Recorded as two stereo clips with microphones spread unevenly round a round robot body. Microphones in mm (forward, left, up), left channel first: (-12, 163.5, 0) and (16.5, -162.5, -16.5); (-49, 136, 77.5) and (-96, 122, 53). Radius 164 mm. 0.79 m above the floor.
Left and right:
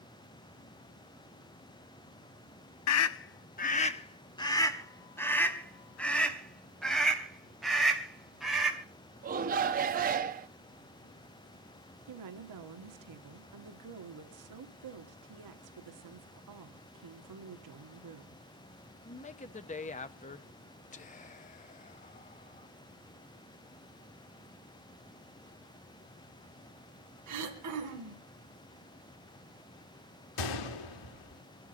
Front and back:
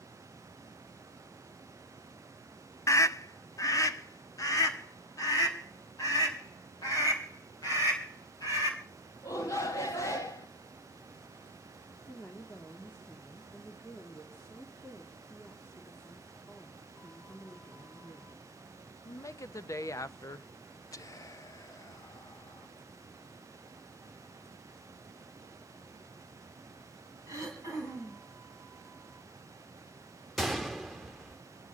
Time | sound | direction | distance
2.9 | a scream | 55° left | 0.7 m
9.2 | a shout | 25° right | 0.8 m
12.1 | a woman speaking | 55° right | 1.3 m
19.1 | a woman speaking | 35° left | 0.6 m
20.9 | whispering | 30° left | 0.5 m
27.3 | throat clearing | 40° right | 3 m
30.4 | a gunshot | 115° left | 1.5 m